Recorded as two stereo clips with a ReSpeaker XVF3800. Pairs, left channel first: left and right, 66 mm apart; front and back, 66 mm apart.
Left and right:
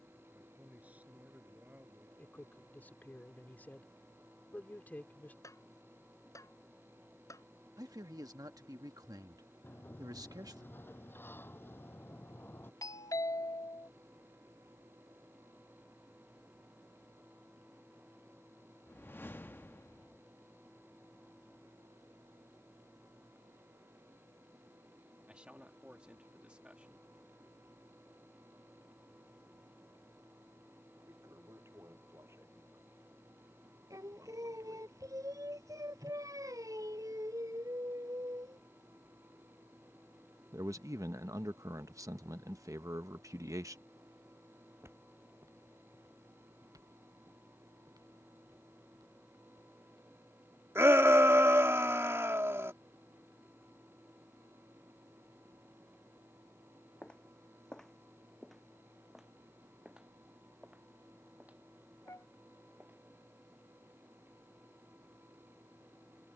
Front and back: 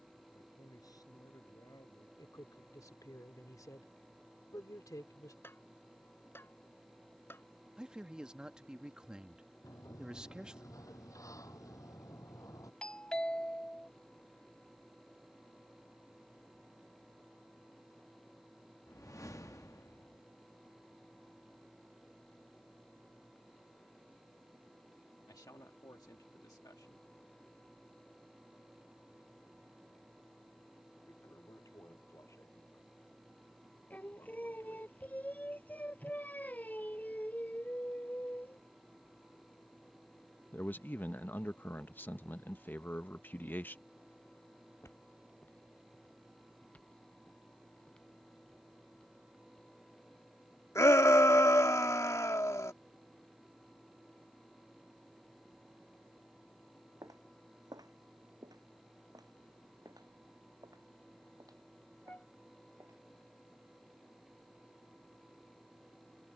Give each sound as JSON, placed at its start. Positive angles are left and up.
{"t": 0.3, "sound": "a man speaking", "azimuth_deg": -20}
{"t": 2.2, "sound": "a man speaking", "azimuth_deg": 30}
{"t": 5.4, "sound": "tapping", "azimuth_deg": 55}
{"t": 7.8, "sound": "a man speaking", "azimuth_deg": -100}
{"t": 9.6, "sound": "a sliding door", "azimuth_deg": 35}
{"t": 12.8, "sound": "a doorbell", "azimuth_deg": 80}
{"t": 18.9, "sound": "a whoosh", "azimuth_deg": 35}
{"t": 25.3, "sound": "a man speaking", "azimuth_deg": -15}
{"t": 31.1, "sound": "a toilet flushing", "azimuth_deg": -45}
{"t": 33.9, "sound": "singing", "azimuth_deg": -65}
{"t": 40.5, "sound": "a man speaking", "azimuth_deg": -60}
{"t": 44.8, "sound": "footsteps", "azimuth_deg": -45}
{"t": 50.8, "sound": "a shout", "azimuth_deg": -40}
{"t": 57.0, "sound": "footsteps", "azimuth_deg": 165}
{"t": 62.0, "sound": "a flute", "azimuth_deg": 65}